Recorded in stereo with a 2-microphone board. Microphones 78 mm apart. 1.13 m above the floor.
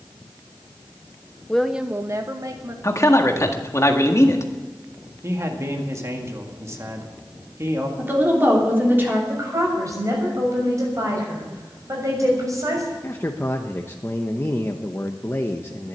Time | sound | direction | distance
1.5 | a woman speaking | 10° left (ahead or behind) | 0.8 m
2.8 | a man speaking | 40° left (ahead or behind) | 1.7 m
5.2 | a man speaking | 35° right (ahead or behind) | 1.9 m
8.0 | a woman speaking | 25° right (ahead or behind) | 3.5 m
9.3 | a woman speaking | 45° right (ahead or behind) | 6.5 m
13.0 | a man speaking | 30° left (ahead or behind) | 0.9 m